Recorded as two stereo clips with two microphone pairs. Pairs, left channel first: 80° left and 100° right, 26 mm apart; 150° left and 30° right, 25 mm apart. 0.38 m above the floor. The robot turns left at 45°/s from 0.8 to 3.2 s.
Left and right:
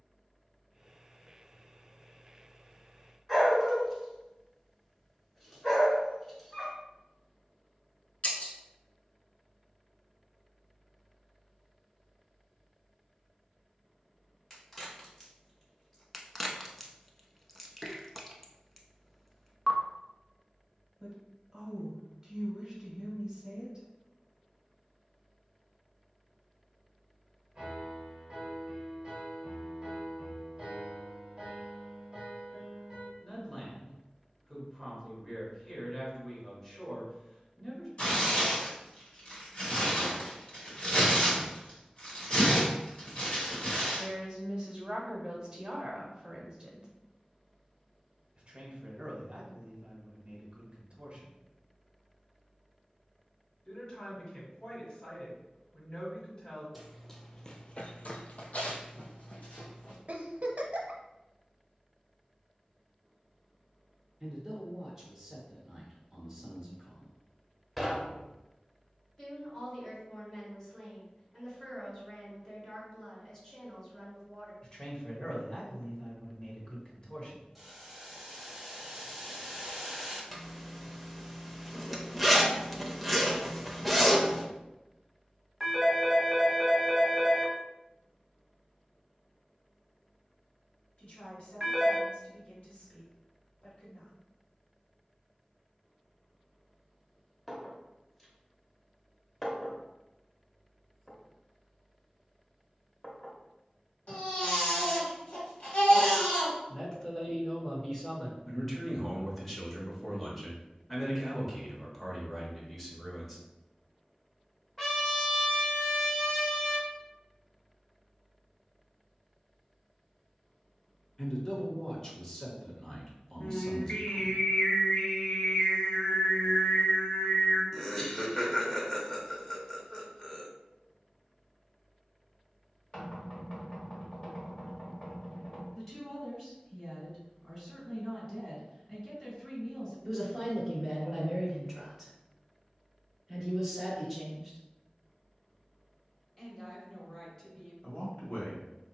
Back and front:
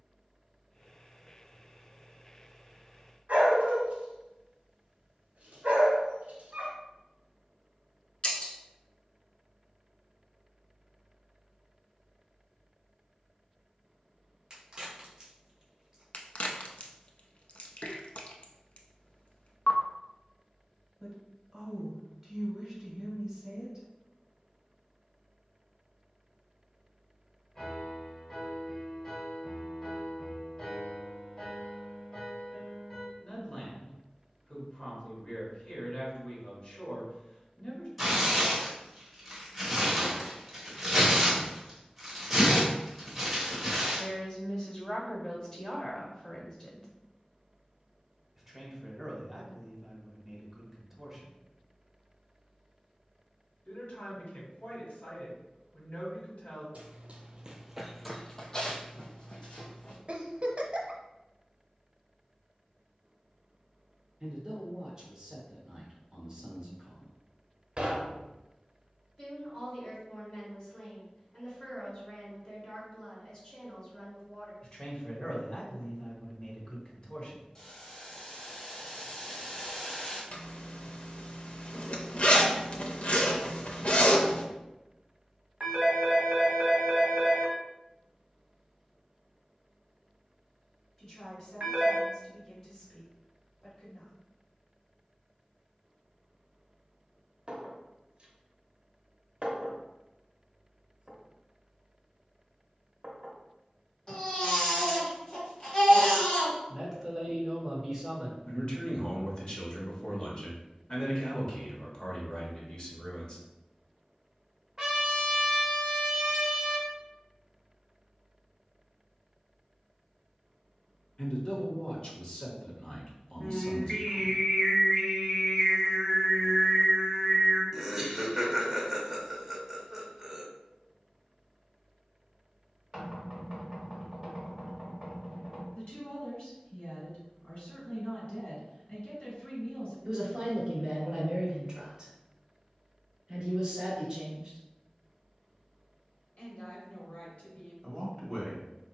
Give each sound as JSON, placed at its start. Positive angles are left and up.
{"t": 3.3, "sound": "a dog barking", "azimuth_deg": 5, "distance_m": 1.2}
{"t": 8.2, "sound": "breaking glass", "azimuth_deg": 110, "distance_m": 0.6}
{"t": 14.5, "sound": "a crack", "azimuth_deg": 20, "distance_m": 1.4}
{"t": 16.1, "sound": "a crack", "azimuth_deg": 170, "distance_m": 0.6}
{"t": 21.0, "sound": "a woman speaking", "azimuth_deg": -50, "distance_m": 1.2}
{"t": 27.6, "sound": "a piano", "azimuth_deg": -150, "distance_m": 1.4}
{"t": 33.2, "sound": "a man speaking", "azimuth_deg": 155, "distance_m": 1.1}
{"t": 38.0, "sound": "tearing paper", "azimuth_deg": 65, "distance_m": 1.3}
{"t": 43.9, "sound": "a woman speaking", "azimuth_deg": -140, "distance_m": 1.3}
{"t": 48.4, "sound": "a man speaking", "azimuth_deg": -100, "distance_m": 1.0}
{"t": 53.6, "sound": "a woman speaking", "azimuth_deg": 140, "distance_m": 1.9}
{"t": 56.7, "sound": "running footsteps", "azimuth_deg": -10, "distance_m": 0.7}
{"t": 60.1, "sound": "a giggle", "azimuth_deg": -70, "distance_m": 0.6}
{"t": 64.2, "sound": "a man speaking", "azimuth_deg": -5, "distance_m": 1.2}
{"t": 67.8, "sound": "knocking", "azimuth_deg": -5, "distance_m": 0.7}
{"t": 69.2, "sound": "a woman speaking", "azimuth_deg": 135, "distance_m": 1.6}
{"t": 74.6, "sound": "a man speaking", "azimuth_deg": 120, "distance_m": 1.1}
{"t": 77.5, "sound": "boiling", "azimuth_deg": 170, "distance_m": 1.0}
{"t": 80.3, "sound": "a zipper", "azimuth_deg": 170, "distance_m": 0.5}
{"t": 85.6, "sound": "a phone ringing", "azimuth_deg": -20, "distance_m": 1.1}
{"t": 91.0, "sound": "a woman speaking", "azimuth_deg": 90, "distance_m": 1.9}
{"t": 97.5, "sound": "a clink", "azimuth_deg": 0, "distance_m": 0.7}
{"t": 104.1, "sound": "a baby crying", "azimuth_deg": 100, "distance_m": 1.7}
{"t": 106.7, "sound": "a man speaking", "azimuth_deg": 45, "distance_m": 0.8}
{"t": 108.5, "sound": "a man speaking", "azimuth_deg": 165, "distance_m": 1.1}
{"t": 114.8, "sound": "a trumpet", "azimuth_deg": 20, "distance_m": 1.2}
{"t": 121.2, "sound": "a man speaking", "azimuth_deg": 140, "distance_m": 1.0}
{"t": 123.4, "sound": "singing", "azimuth_deg": 65, "distance_m": 0.7}
{"t": 127.7, "sound": "laughter", "azimuth_deg": 35, "distance_m": 0.8}
{"t": 132.9, "sound": "knocking", "azimuth_deg": 45, "distance_m": 1.5}
{"t": 135.8, "sound": "a woman speaking", "azimuth_deg": 160, "distance_m": 1.8}
{"t": 140.1, "sound": "a man speaking", "azimuth_deg": -10, "distance_m": 0.8}
{"t": 146.4, "sound": "a woman speaking", "azimuth_deg": 155, "distance_m": 1.2}
{"t": 147.8, "sound": "a man speaking", "azimuth_deg": 70, "distance_m": 1.5}